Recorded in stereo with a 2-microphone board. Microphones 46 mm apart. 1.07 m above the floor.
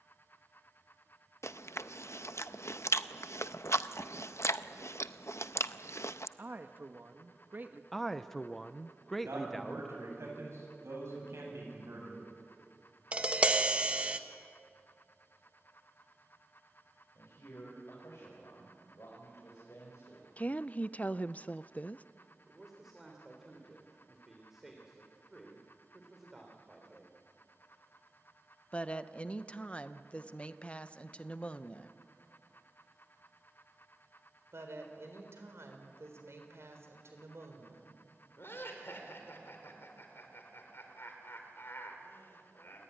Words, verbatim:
I, for one, greatly I, for one, greatly Without doubt converter repentance, those who can be converted. And here a pressure run brought me to a standstill. Can he tell himself this? It was this last alternative, as being the safest of the three, which was adopted by Toby. But at any time, this may pass into pneumonia. But at any time, this may pass into pneumonia.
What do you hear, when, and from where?
1.4 s chewing: 80° left, 0.6 m
6.4 s a man speaking: 45° right (ahead or behind), 1.2 m
7.9 s a man speaking: 5° left (ahead or behind), 0.8 m
9.2 s a man speaking: 75° right (ahead or behind), 9 m
13.1 s tapping: 25° right (ahead or behind), 1.3 m
17.1 s a man speaking: 80° left, 6 m
20.4 s a woman speaking: 35° left (ahead or behind), 0.5 m
22.5 s a man speaking: 5° right (ahead or behind), 3 m
28.7 s a woman speaking: 25° left (ahead or behind), 0.9 m
34.5 s a woman speaking: 70° right (ahead or behind), 4.5 m
38.4 s laughter: 55° left (ahead or behind), 4.5 m